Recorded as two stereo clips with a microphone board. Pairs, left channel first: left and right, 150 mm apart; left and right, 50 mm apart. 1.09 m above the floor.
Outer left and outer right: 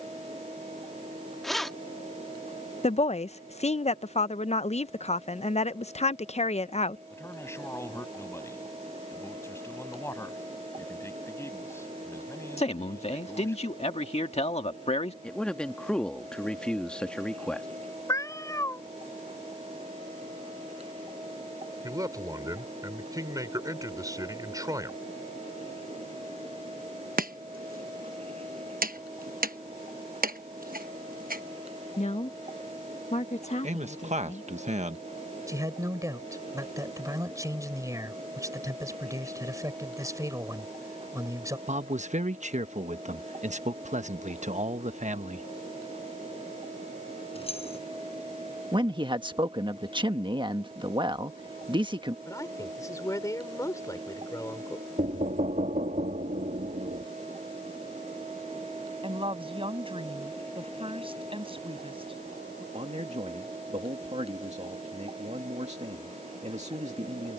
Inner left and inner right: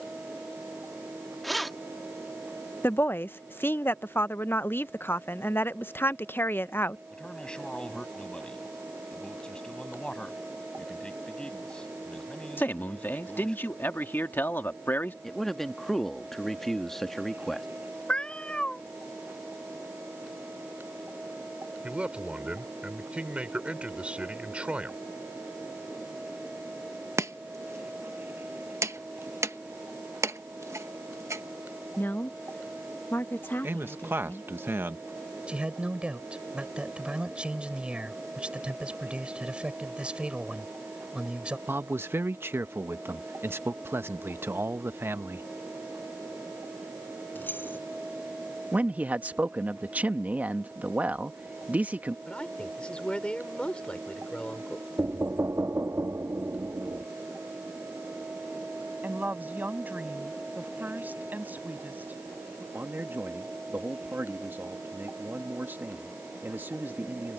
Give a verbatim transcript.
The boys, seeing that the father would not leave the coffin and that it was time to carry it out, "Return ashore will hurt nobody. The boats are still in the water. You can take the gigs. As many as Say, Moonface, didn't you ever hear tell of a prairie?" It would have been cruel to refuse such a request. He left London, and the Kingmaker entered the city in triumph. No, Margaret's house. Amos clasped his hand. She had no doubt but that the violent change in the air which the tempest produced had affected this fatal one. On the exo- Bob was very cheerful with them and spoke pleasantly to all the family. When he had spoken of the chimney and the well, Deasy could... But I think this is where they are most likely to grow, Uncle. And love's young dream, the first and sweetest. On their joining, the whole party resolved to make one more stand, and as soon as the Indians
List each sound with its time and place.
1.4 s keys jangling: centre (ahead or behind)
2.8 s a woman speaking: 45° left (ahead or behind)
7.1 s a man speaking: 15° left (ahead or behind)
12.6 s a man speaking: 45° left (ahead or behind)
15.2 s a man speaking: 5° left (ahead or behind)
18.1 s a cat meowing: 20° left (ahead or behind)
21.8 s a man speaking: 25° right (ahead or behind)
27.2 s chopping: 75° right (ahead or behind)
32.0 s a woman speaking: 50° left (ahead or behind)
33.6 s a man speaking: 50° right (ahead or behind)
35.5 s a man speaking: 20° right (ahead or behind)
41.7 s a man speaking: 55° right (ahead or behind)
47.4 s keys jangling: 40° left (ahead or behind)
48.7 s a man speaking: 35° right (ahead or behind)
52.2 s a man speaking: 20° left (ahead or behind)
55.0 s knocking: 65° right (ahead or behind)
59.0 s a woman speaking: 35° right (ahead or behind)
62.7 s a man speaking: 50° right (ahead or behind)